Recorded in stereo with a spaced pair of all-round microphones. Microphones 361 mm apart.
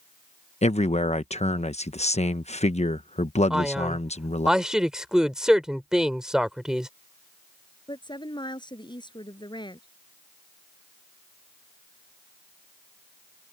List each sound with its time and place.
0.6 s a man speaking: 20° left (ahead or behind)
3.5 s a man speaking: centre (ahead or behind)
7.9 s a woman speaking: 10° left (ahead or behind)